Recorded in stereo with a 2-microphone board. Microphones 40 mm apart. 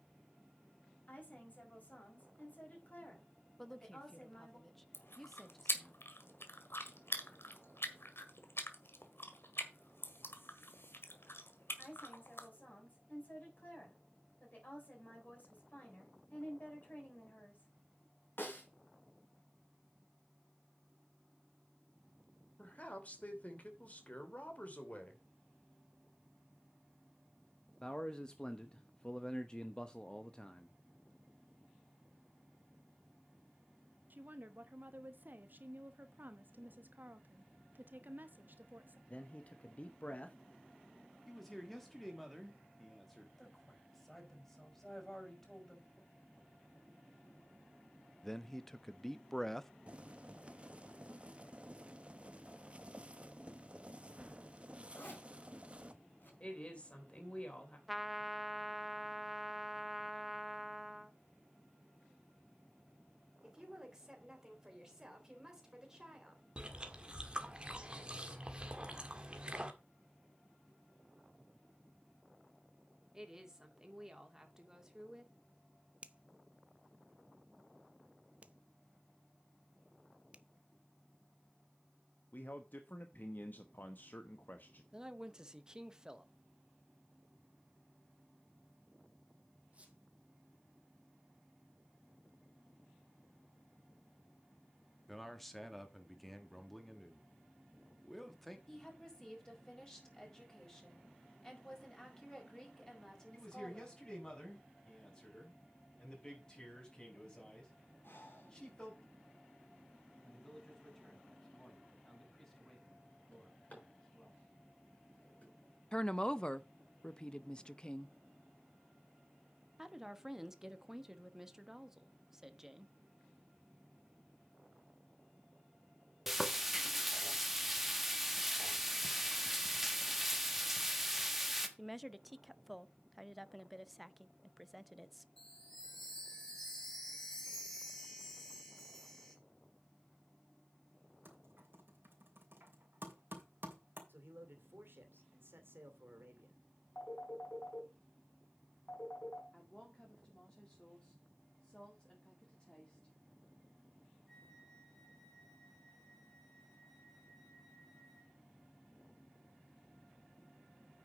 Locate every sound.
1.1 s a woman speaking: 45° left (ahead or behind), 5 m
3.6 s a woman speaking: 5° left (ahead or behind), 1.2 m
4.9 s chewing: 80° left, 1.7 m
11.8 s a woman speaking: 50° left (ahead or behind), 5 m
18.4 s a snare drum: 60° left (ahead or behind), 4 m
22.6 s a man speaking: 40° left (ahead or behind), 2.5 m
27.8 s a man speaking: 20° left (ahead or behind), 0.9 m
34.1 s a woman speaking: 55° right (ahead or behind), 1.0 m
39.1 s a man speaking: 35° left (ahead or behind), 1.0 m
41.3 s a man speaking: 5° left (ahead or behind), 1.4 m
43.4 s a woman speaking: 10° left (ahead or behind), 5.5 m
48.2 s a man speaking: 10° left (ahead or behind), 0.6 m
49.9 s boiling: 30° right (ahead or behind), 1.0 m
54.9 s a zipper: 60° left (ahead or behind), 5.5 m
56.4 s a woman speaking: 30° left (ahead or behind), 3 m
57.9 s a trumpet: centre (ahead or behind), 0.5 m
63.4 s a woman speaking: 15° right (ahead or behind), 4 m
66.6 s chewing: 25° right (ahead or behind), 1.6 m
73.1 s a woman speaking: 15° right (ahead or behind), 2.5 m
76.0 s a finger snap: 35° right (ahead or behind), 0.6 m
82.3 s a man speaking: 55° left (ahead or behind), 1.0 m
84.9 s a man speaking: 20° right (ahead or behind), 0.9 m
89.7 s a squeak: 35° right (ahead or behind), 2.5 m
95.1 s a man speaking: 5° left (ahead or behind), 1.8 m
98.7 s a woman speaking: 20° left (ahead or behind), 5 m
103.3 s a man speaking: 20° left (ahead or behind), 4.5 m
108.0 s breathing: 70° left (ahead or behind), 3 m
110.2 s a man speaking: 5° left (ahead or behind), 5 m
113.3 s a drawer: 40° left (ahead or behind), 5 m
115.9 s a woman speaking: 25° left (ahead or behind), 0.6 m
119.8 s a woman speaking: 10° right (ahead or behind), 1.3 m
126.3 s frying: 5° right (ahead or behind), 1.4 m
131.8 s a woman speaking: centre (ahead or behind), 0.6 m
135.4 s a chime: 15° left (ahead or behind), 5 m
141.2 s typing on a keyboard: 65° right (ahead or behind), 3.5 m
144.1 s a man speaking: 70° right (ahead or behind), 2.5 m
146.9 s a phone ringing: 65° left (ahead or behind), 4.5 m
149.5 s a woman speaking: 20° left (ahead or behind), 2 m
154.3 s a flute: 5° left (ahead or behind), 5.5 m